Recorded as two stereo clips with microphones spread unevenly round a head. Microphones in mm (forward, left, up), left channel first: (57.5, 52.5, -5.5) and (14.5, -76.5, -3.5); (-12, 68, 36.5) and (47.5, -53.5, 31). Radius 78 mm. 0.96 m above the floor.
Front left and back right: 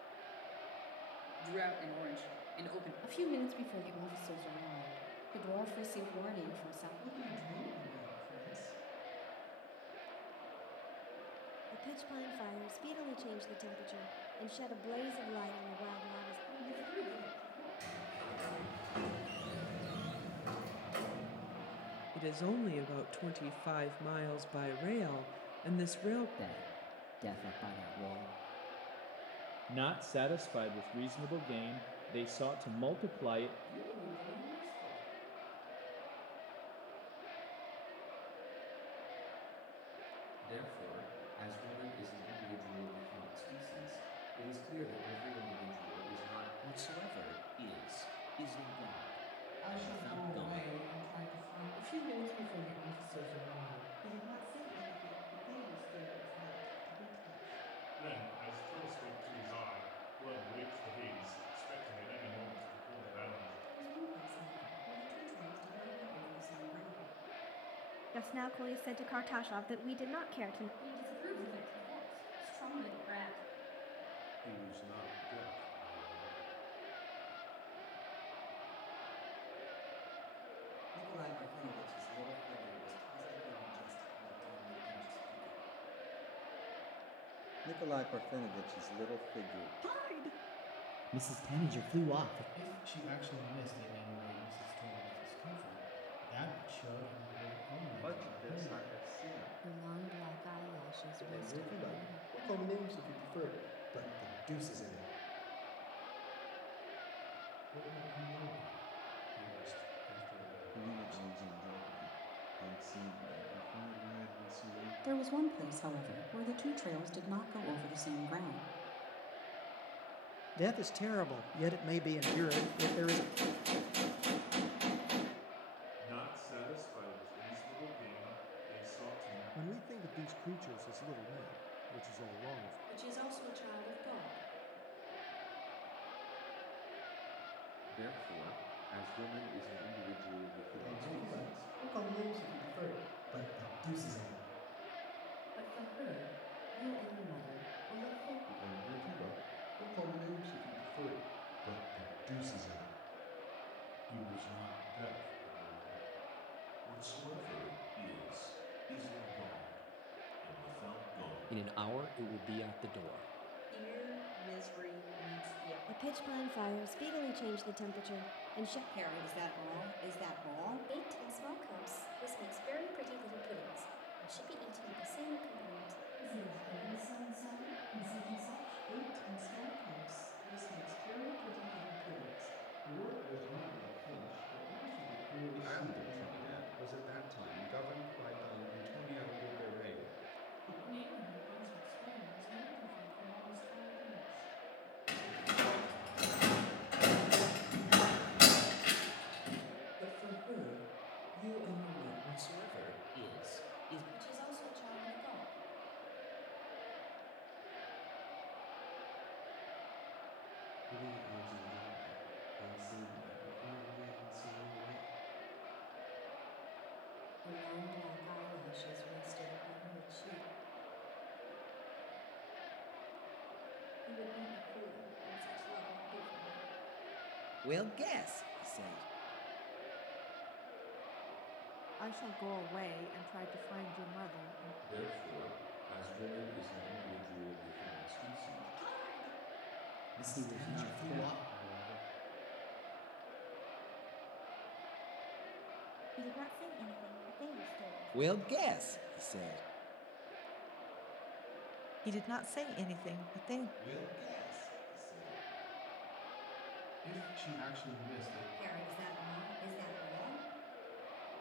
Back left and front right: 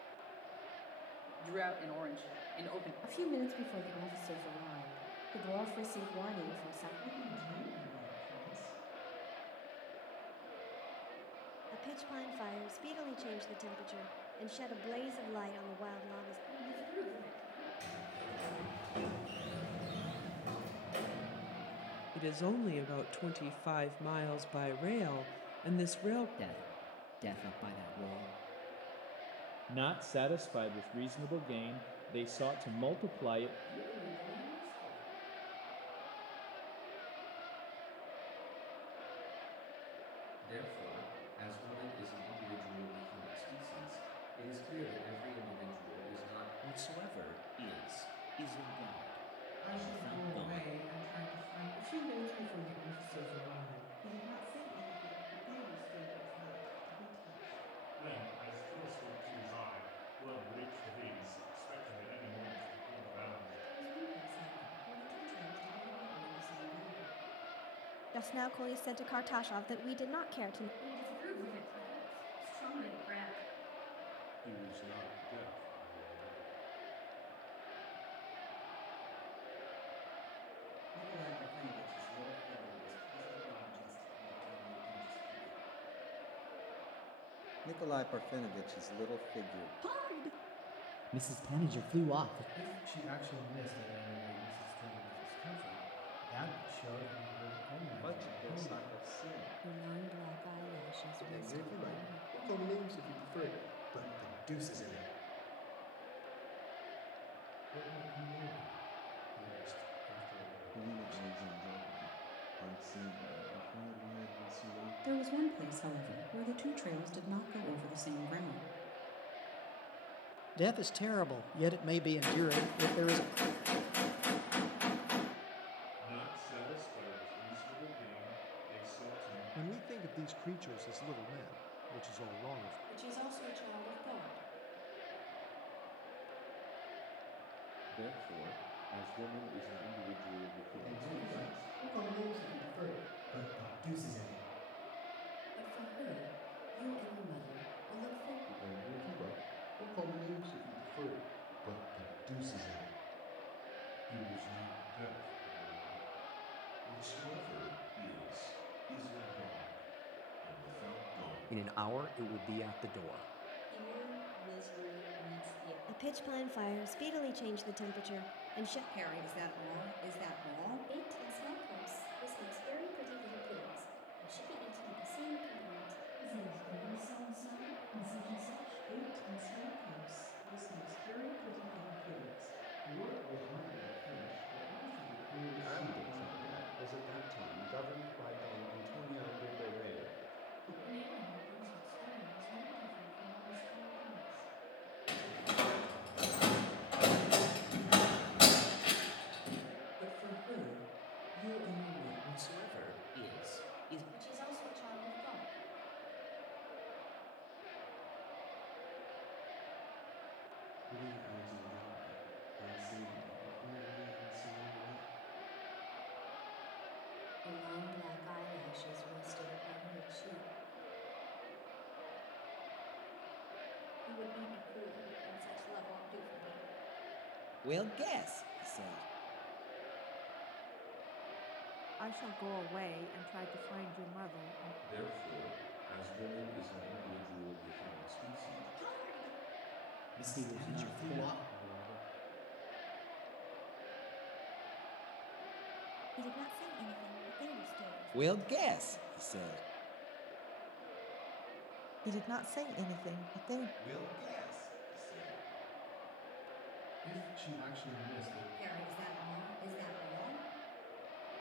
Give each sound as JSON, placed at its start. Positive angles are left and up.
{"t": 1.4, "sound": "a man speaking", "azimuth_deg": -145, "distance_m": 1.9}
{"t": 3.0, "sound": "a woman speaking", "azimuth_deg": 45, "distance_m": 2.0}
{"t": 7.0, "sound": "a woman speaking", "azimuth_deg": -15, "distance_m": 8.0}
{"t": 11.7, "sound": "a woman speaking", "azimuth_deg": 20, "distance_m": 1.3}
{"t": 16.5, "sound": "a woman speaking", "azimuth_deg": -25, "distance_m": 9.5}
{"t": 17.8, "sound": "a sliding door", "azimuth_deg": -105, "distance_m": 4.0}
{"t": 22.1, "sound": "a woman speaking", "azimuth_deg": 95, "distance_m": 0.6}
{"t": 26.4, "sound": "a man speaking", "azimuth_deg": 135, "distance_m": 1.7}
{"t": 29.7, "sound": "a man speaking", "azimuth_deg": -80, "distance_m": 0.6}
{"t": 33.6, "sound": "a woman speaking", "azimuth_deg": -120, "distance_m": 5.5}
{"t": 40.4, "sound": "a man speaking", "azimuth_deg": -45, "distance_m": 9.5}
{"t": 46.6, "sound": "a man speaking", "azimuth_deg": 90, "distance_m": 1.5}
{"t": 49.6, "sound": "a woman speaking", "azimuth_deg": -60, "distance_m": 7.0}
{"t": 51.8, "sound": "a woman speaking", "azimuth_deg": -80, "distance_m": 2.5}
{"t": 54.0, "sound": "a woman speaking", "azimuth_deg": -75, "distance_m": 2.5}
{"t": 58.0, "sound": "a man speaking", "azimuth_deg": 0, "distance_m": 9.5}
{"t": 63.6, "sound": "a woman speaking", "azimuth_deg": -110, "distance_m": 4.5}
{"t": 68.1, "sound": "a woman speaking", "azimuth_deg": 170, "distance_m": 0.8}
{"t": 70.8, "sound": "a woman speaking", "azimuth_deg": -50, "distance_m": 7.5}
{"t": 74.4, "sound": "a man speaking", "azimuth_deg": 70, "distance_m": 2.0}
{"t": 80.9, "sound": "a man speaking", "azimuth_deg": -20, "distance_m": 8.5}
{"t": 87.7, "sound": "a man speaking", "azimuth_deg": 180, "distance_m": 1.0}
{"t": 89.8, "sound": "a man speaking", "azimuth_deg": -100, "distance_m": 0.7}
{"t": 92.5, "sound": "a man speaking", "azimuth_deg": 45, "distance_m": 4.5}
{"t": 98.0, "sound": "a woman speaking", "azimuth_deg": 170, "distance_m": 1.9}
{"t": 99.6, "sound": "a woman speaking", "azimuth_deg": -60, "distance_m": 1.0}
{"t": 101.2, "sound": "a man speaking", "azimuth_deg": 120, "distance_m": 3.0}
{"t": 107.7, "sound": "a man speaking", "azimuth_deg": 90, "distance_m": 3.5}
{"t": 110.7, "sound": "a man speaking", "azimuth_deg": -125, "distance_m": 1.2}
{"t": 115.0, "sound": "a woman speaking", "azimuth_deg": -50, "distance_m": 1.8}
{"t": 120.6, "sound": "a man speaking", "azimuth_deg": 120, "distance_m": 0.6}
{"t": 122.2, "sound": "a gunshot", "azimuth_deg": -165, "distance_m": 0.7}
{"t": 126.0, "sound": "a man speaking", "azimuth_deg": -40, "distance_m": 7.5}
{"t": 129.6, "sound": "a man speaking", "azimuth_deg": -135, "distance_m": 0.7}
{"t": 132.9, "sound": "a woman speaking", "azimuth_deg": -110, "distance_m": 2.5}
{"t": 137.9, "sound": "a man speaking", "azimuth_deg": -110, "distance_m": 1.2}
{"t": 140.7, "sound": "a man speaking", "azimuth_deg": -45, "distance_m": 6.0}
{"t": 145.6, "sound": "a woman speaking", "azimuth_deg": 155, "distance_m": 3.0}
{"t": 148.5, "sound": "a man speaking", "azimuth_deg": -120, "distance_m": 3.5}
{"t": 154.1, "sound": "a man speaking", "azimuth_deg": -55, "distance_m": 5.0}
{"t": 156.8, "sound": "a man speaking", "azimuth_deg": 0, "distance_m": 9.0}
{"t": 161.5, "sound": "a man speaking", "azimuth_deg": -110, "distance_m": 0.5}
{"t": 163.7, "sound": "a woman speaking", "azimuth_deg": -10, "distance_m": 3.5}
{"t": 165.9, "sound": "a woman speaking", "azimuth_deg": 115, "distance_m": 1.1}
{"t": 168.9, "sound": "a woman speaking", "azimuth_deg": -70, "distance_m": 1.9}
{"t": 170.9, "sound": "a woman speaking", "azimuth_deg": -20, "distance_m": 3.0}
{"t": 176.2, "sound": "a woman speaking", "azimuth_deg": -35, "distance_m": 7.5}
{"t": 178.9, "sound": "a woman speaking", "azimuth_deg": -40, "distance_m": 8.0}
{"t": 182.8, "sound": "a man speaking", "azimuth_deg": 10, "distance_m": 6.5}
{"t": 185.5, "sound": "a man speaking", "azimuth_deg": -130, "distance_m": 3.5}
{"t": 190.8, "sound": "a woman speaking", "azimuth_deg": -60, "distance_m": 8.0}
{"t": 195.1, "sound": "a door slam", "azimuth_deg": 65, "distance_m": 3.5}
{"t": 200.0, "sound": "a woman speaking", "azimuth_deg": -70, "distance_m": 4.0}
{"t": 202.2, "sound": "a man speaking", "azimuth_deg": 110, "distance_m": 3.0}
{"t": 204.1, "sound": "a woman speaking", "azimuth_deg": 20, "distance_m": 5.5}
{"t": 210.9, "sound": "a man speaking", "azimuth_deg": -80, "distance_m": 2.5}
{"t": 217.4, "sound": "a woman speaking", "azimuth_deg": 25, "distance_m": 3.5}
{"t": 224.1, "sound": "a woman speaking", "azimuth_deg": 85, "distance_m": 3.5}
{"t": 227.6, "sound": "a man speaking", "azimuth_deg": -100, "distance_m": 0.8}
{"t": 232.0, "sound": "a woman speaking", "azimuth_deg": 5, "distance_m": 0.9}
{"t": 234.8, "sound": "a man speaking", "azimuth_deg": -50, "distance_m": 10.0}
{"t": 238.8, "sound": "a man speaking", "azimuth_deg": 90, "distance_m": 4.0}
{"t": 240.3, "sound": "a man speaking", "azimuth_deg": -95, "distance_m": 1.1}
{"t": 246.2, "sound": "a woman speaking", "azimuth_deg": 155, "distance_m": 1.4}
{"t": 248.1, "sound": "a man speaking", "azimuth_deg": -75, "distance_m": 0.6}
{"t": 252.1, "sound": "a woman speaking", "azimuth_deg": -15, "distance_m": 0.7}
{"t": 253.8, "sound": "a man speaking", "azimuth_deg": 30, "distance_m": 5.0}
{"t": 257.0, "sound": "a man speaking", "azimuth_deg": -15, "distance_m": 7.0}
{"t": 258.6, "sound": "a woman speaking", "azimuth_deg": -90, "distance_m": 4.5}